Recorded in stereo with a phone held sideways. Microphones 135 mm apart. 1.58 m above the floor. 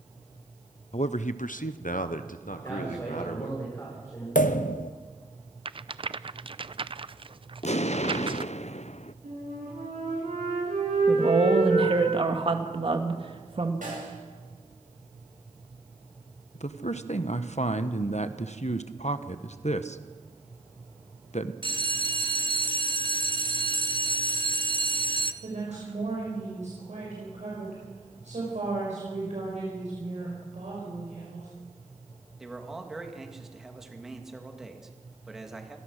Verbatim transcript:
However, he perceived now that it did not really matter what... We all inherit our hot blood from... The first thing I find in that disused pocket is this, that... The next morning he is quite recovered, so far as regarded his mere bodily health. They were all very anxious to have us remain several days, but as I have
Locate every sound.
0.9 s a man speaking: 55° left (ahead or behind), 0.6 m; by 3.5 s 65° left (ahead or behind), 1.5 m
2.5 s a man speaking: 20° left (ahead or behind), 6.5 m
4.3 s a pop: 75° left (ahead or behind), 0.9 m
5.7 s a rattle: 40° right (ahead or behind), 0.5 m
7.6 s an explosion: 55° left (ahead or behind), 0.5 m
9.2 s a flute: 85° right, 9.5 m
11.1 s a woman speaking: 40° right (ahead or behind), 2 m
13.8 s a snare drum: 80° right, 9.5 m
16.6 s a man speaking: 55° left (ahead or behind), 1.1 m
21.6 s a bell: 35° right (ahead or behind), 1.3 m
25.4 s a woman speaking: 60° right (ahead or behind), 6 m
32.4 s a man speaking: 5° right (ahead or behind), 2.5 m